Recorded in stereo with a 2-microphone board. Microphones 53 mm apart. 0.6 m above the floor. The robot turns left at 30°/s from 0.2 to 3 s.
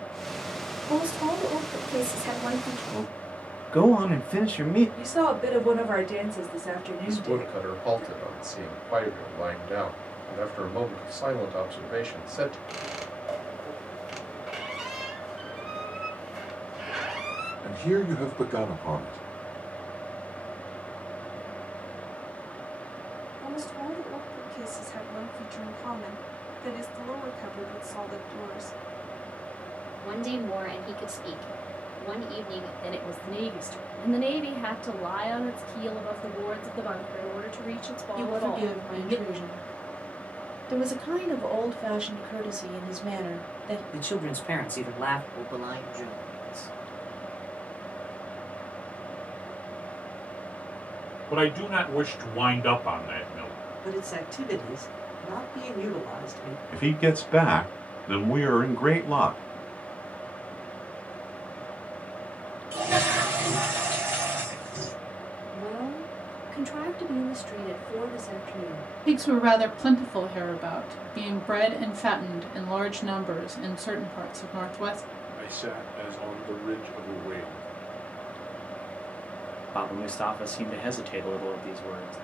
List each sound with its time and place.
0.9 s a woman speaking: 25° right (ahead or behind), 1.1 m; by 2.8 s 20° right (ahead or behind), 1.1 m
2.9 s a man speaking: 25° left (ahead or behind), 0.6 m
5.0 s a woman speaking: 5° right (ahead or behind), 1.6 m
7.0 s a man speaking: 15° right (ahead or behind), 1.0 m
12.7 s a squeak: 5° right (ahead or behind), 0.7 m
17.6 s a man speaking: 35° left (ahead or behind), 1.3 m
23.4 s a woman speaking: 5° right (ahead or behind), 1.6 m
30.0 s a woman speaking: 15° right (ahead or behind), 1.5 m
32.8 s a woman speaking: 25° left (ahead or behind), 0.7 m
38.2 s a woman speaking: 15° right (ahead or behind), 0.8 m
43.9 s a man speaking: 30° left (ahead or behind), 0.9 m
45.4 s a man speaking: 45° right (ahead or behind), 1.6 m
51.3 s a man speaking: 25° left (ahead or behind), 1.2 m
53.8 s a man speaking: 15° left (ahead or behind), 1.2 m
56.7 s a man speaking: 25° left (ahead or behind), 0.6 m
62.7 s a toilet flushing: 45° right (ahead or behind), 1.6 m
65.5 s a woman speaking: 10° right (ahead or behind), 1.3 m
69.1 s a woman speaking: centre (ahead or behind), 1.0 m
75.4 s a man speaking: 30° right (ahead or behind), 0.6 m
79.7 s a man speaking: 20° left (ahead or behind), 0.5 m